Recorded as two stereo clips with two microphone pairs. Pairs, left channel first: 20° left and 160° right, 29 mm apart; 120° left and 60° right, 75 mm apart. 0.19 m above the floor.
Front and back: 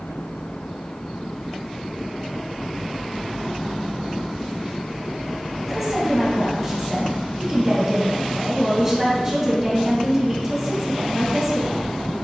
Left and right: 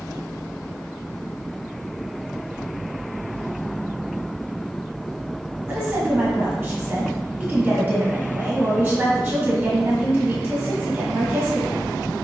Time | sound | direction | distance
5.7 | a woman speaking | 95° right | 1.6 m